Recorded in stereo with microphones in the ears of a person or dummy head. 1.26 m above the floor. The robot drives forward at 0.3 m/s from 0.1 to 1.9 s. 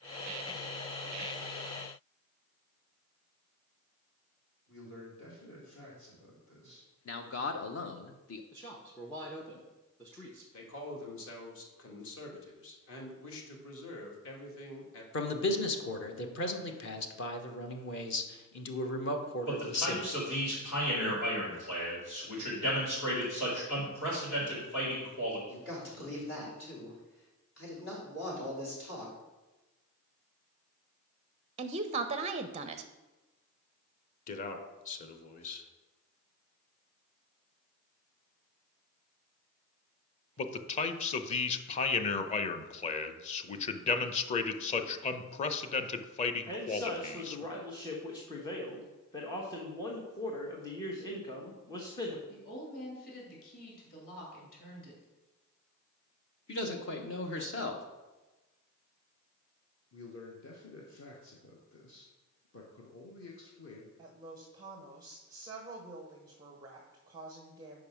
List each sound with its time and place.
4.7 s a man speaking: 85° left, 3.5 m
7.0 s a man speaking: 75° left (ahead or behind), 0.7 m
8.5 s a man speaking: 20° left (ahead or behind), 0.8 m
10.5 s a man speaking: 75° left (ahead or behind), 1.6 m
15.1 s a man speaking: 65° left (ahead or behind), 1.1 m
19.4 s a man speaking: 75° left (ahead or behind), 4 m
25.5 s a man speaking: 75° left (ahead or behind), 3 m
31.6 s a woman speaking: 30° right (ahead or behind), 0.6 m
34.3 s a man speaking: 40° left (ahead or behind), 0.9 m
40.4 s a man speaking: 35° left (ahead or behind), 0.6 m
46.5 s a man speaking: 25° left (ahead or behind), 1.0 m
52.3 s a woman speaking: 50° left (ahead or behind), 3 m
56.5 s a man speaking: 65° left (ahead or behind), 1.0 m
59.9 s a man speaking: 70° left (ahead or behind), 1.1 m
64.0 s a woman speaking: 10° right (ahead or behind), 1.2 m